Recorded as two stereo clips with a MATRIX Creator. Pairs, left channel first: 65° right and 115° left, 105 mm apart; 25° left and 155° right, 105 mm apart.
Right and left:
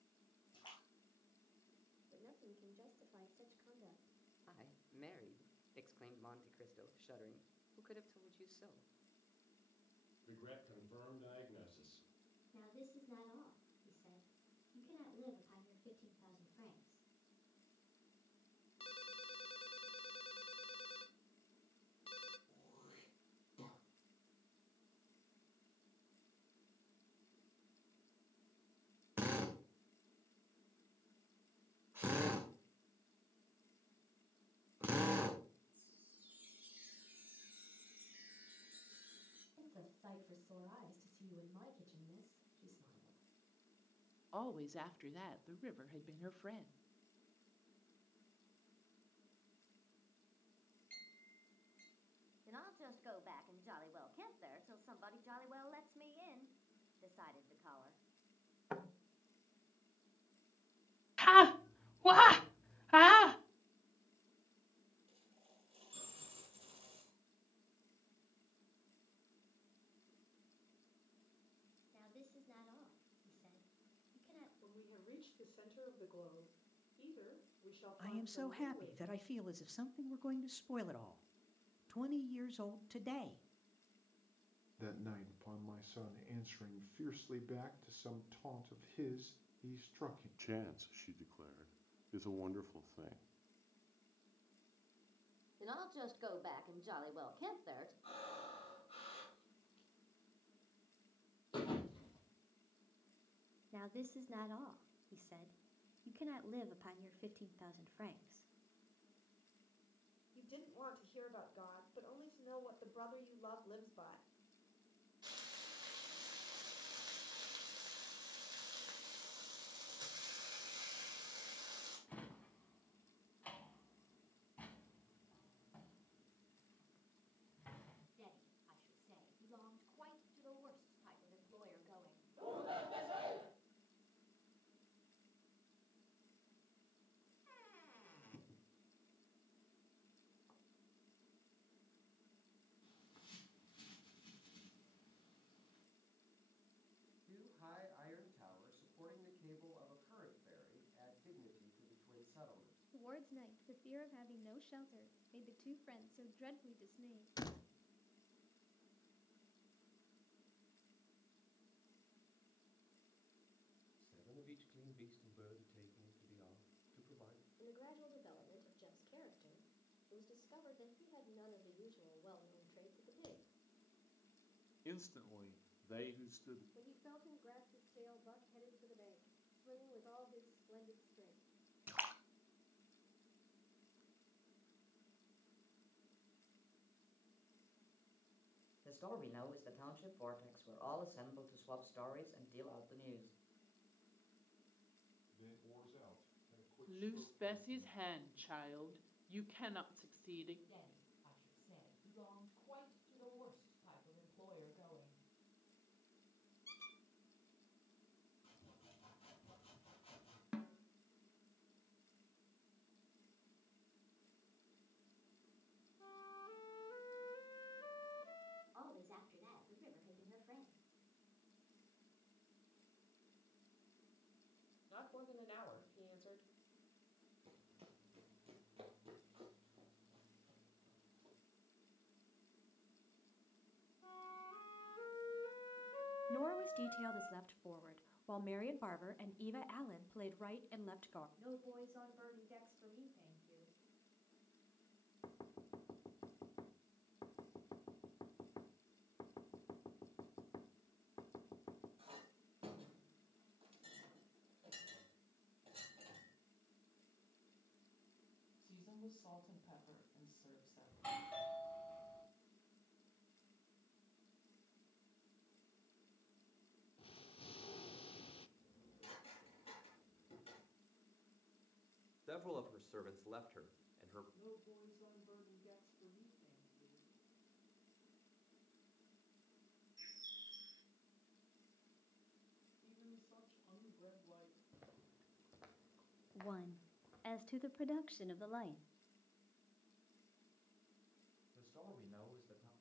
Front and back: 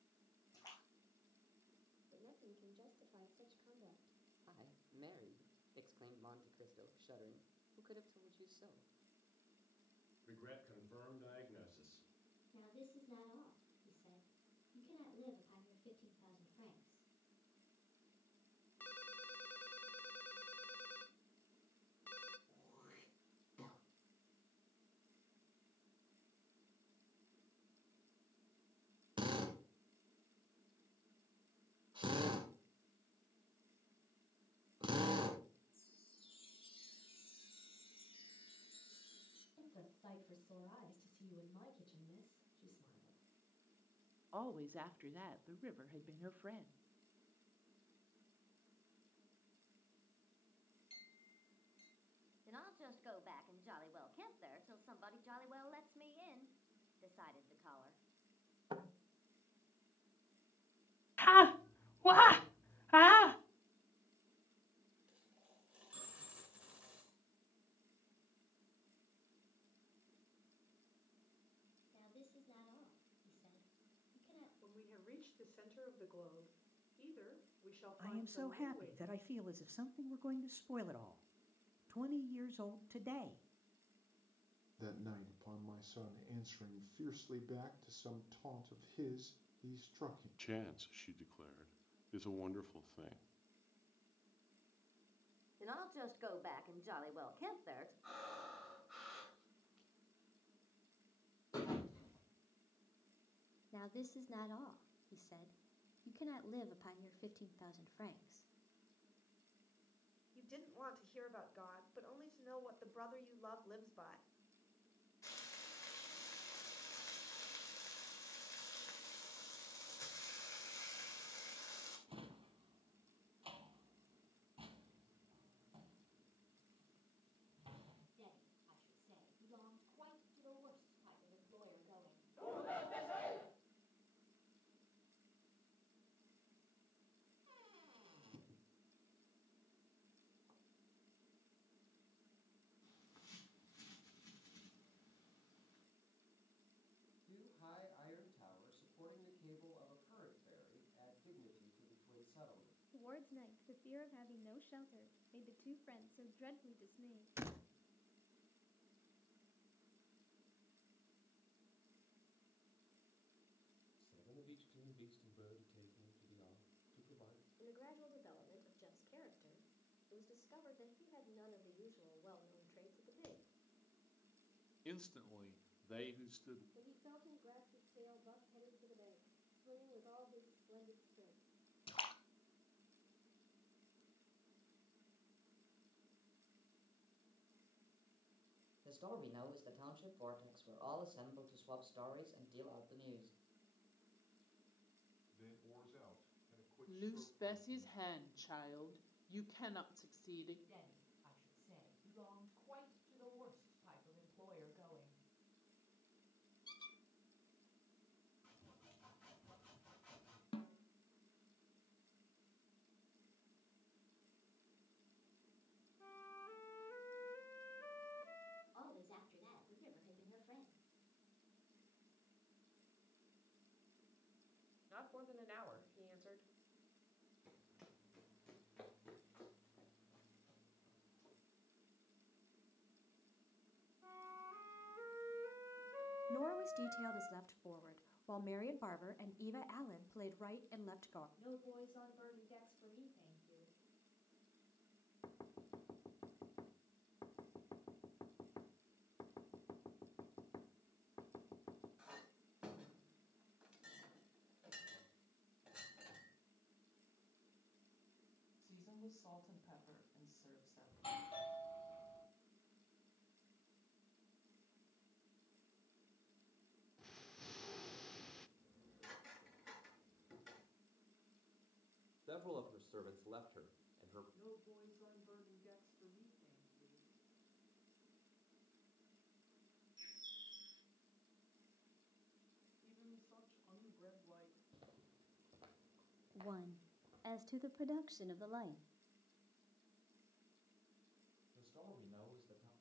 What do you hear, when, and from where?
0.5 s a splash: 30° right, 5 m
2.1 s a woman speaking: 175° left, 2 m
4.5 s a man speaking: 145° right, 1.1 m
10.3 s a man speaking: 40° right, 7 m
12.5 s a woman speaking: 5° right, 5.5 m
18.8 s a ringtone: 50° right, 0.6 m
22.5 s throat clearing: 55° right, 5.5 m
29.2 s a drill: straight behind, 2.5 m
35.7 s a chime: 40° left, 1.5 m
39.6 s a woman speaking: 55° left, 4 m
44.3 s a woman speaking: 155° right, 0.6 m
50.9 s a clink: 5° left, 7 m
52.5 s a woman speaking: 150° left, 1.1 m
58.7 s knocking: 170° right, 1.0 m
61.2 s a scream: straight ahead, 0.6 m
65.1 s a dropped coin: 125° left, 3.5 m
71.9 s a woman speaking: 15° left, 3.5 m
74.6 s a woman speaking: 55° right, 2 m
78.0 s a man speaking: 155° right, 0.8 m
84.8 s a man speaking: straight behind, 1.1 m
90.4 s a man speaking: 105° left, 0.8 m
95.6 s a woman speaking: 145° left, 1.0 m
98.0 s breathing: 70° right, 5.5 m
101.5 s a thud: 30° right, 6 m
103.7 s a woman speaking: 60° left, 1.0 m
110.3 s a woman speaking: 60° right, 2 m
115.2 s frying: 75° left, 3 m
122.1 s a drawer: 140° right, 1.0 m
128.2 s a woman speaking: 170° right, 3.5 m
132.4 s a shout: 95° left, 4 m
137.5 s a squeak: 140° right, 1.1 m
142.8 s a bird: 30° right, 5.5 m
147.3 s a man speaking: 45° left, 4 m
152.9 s a woman speaking: 5° right, 0.7 m
157.4 s a door slam: 100° right, 0.7 m
164.0 s a man speaking: 10° left, 2.5 m
167.6 s a woman speaking: 35° right, 2 m
173.2 s a crack: 50° right, 1.9 m
174.8 s a man speaking: 55° right, 1.0 m
176.8 s a woman speaking: 145° right, 1.2 m
181.9 s a splash: 45° left, 1.5 m
188.8 s a man speaking: 135° right, 2.5 m
195.3 s a man speaking: 60° right, 6 m
196.9 s a woman speaking: 45° left, 1.0 m
200.7 s a woman speaking: 70° right, 3 m
206.7 s a squeak: 10° right, 0.9 m
208.4 s sawing: 55° right, 6 m
210.5 s a snare drum: 35° left, 1.3 m
216.0 s a flute: 40° right, 0.8 m
218.7 s a woman speaking: 45° left, 4.5 m
224.9 s a woman speaking: 80° right, 2.5 m
227.4 s running footsteps: 125° left, 2.0 m; by 231.3 s 80° left, 5 m
234.0 s a flute: 95° right, 2 m
236.3 s a woman speaking: 10° right, 0.9 m
241.4 s a woman speaking: 45° left, 3.5 m
245.2 s knocking: 25° right, 0.9 m
252.0 s a clink: 120° left, 3 m
258.6 s a woman speaking: 30° right, 4.5 m
260.9 s a doorbell: 10° left, 6.5 m
267.0 s an explosion: 65° right, 0.5 m
268.6 s dishes clattering: 65° right, 5 m
272.3 s a man speaking: 160° right, 1.6 m
274.3 s a woman speaking: 55° right, 6 m
280.0 s a bird: 160° left, 1.0 m
282.8 s a woman speaking: 50° right, 4.5 m
284.7 s footsteps: straight behind, 1.1 m; by 287.3 s 155° right, 2.5 m
286.4 s a woman speaking: 140° right, 0.8 m
291.6 s a man speaking: 175° right, 2.5 m